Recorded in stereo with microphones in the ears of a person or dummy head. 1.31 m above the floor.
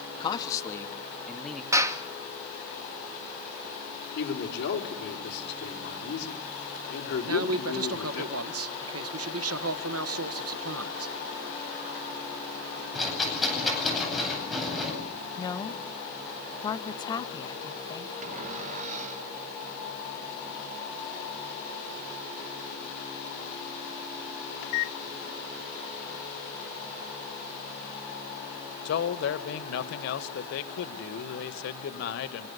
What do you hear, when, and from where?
0.2 s a man speaking: 25° left (ahead or behind), 1.5 m; by 1.6 s centre (ahead or behind), 1.8 m
1.7 s a clap: 15° right (ahead or behind), 2 m
4.2 s a man speaking: 60° left (ahead or behind), 4 m
7.2 s a man speaking: 70° right (ahead or behind), 1.2 m
12.9 s a rattle: centre (ahead or behind), 9.5 m
15.4 s a woman speaking: 25° left (ahead or behind), 1.0 m
18.2 s a cupboard door: 40° right (ahead or behind), 3 m
24.6 s a microwave: 70° left (ahead or behind), 0.8 m
28.9 s a man speaking: 70° left (ahead or behind), 1.4 m